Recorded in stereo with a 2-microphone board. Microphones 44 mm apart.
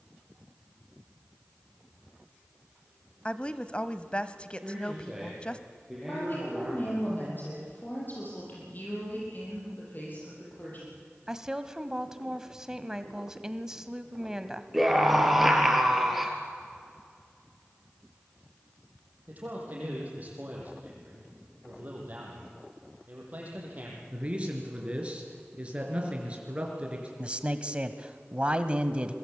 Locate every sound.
3.2 s a woman speaking: 25° left (ahead or behind), 1.0 m
4.6 s a man speaking: 5° right (ahead or behind), 7 m
6.1 s a woman speaking: 50° left (ahead or behind), 8 m
11.3 s a woman speaking: 15° right (ahead or behind), 1.3 m
14.7 s a scream: 5° right (ahead or behind), 4 m
19.3 s a man speaking: 40° right (ahead or behind), 7.5 m
24.1 s a man speaking: 30° right (ahead or behind), 4.5 m
27.2 s a man speaking: 25° right (ahead or behind), 1.1 m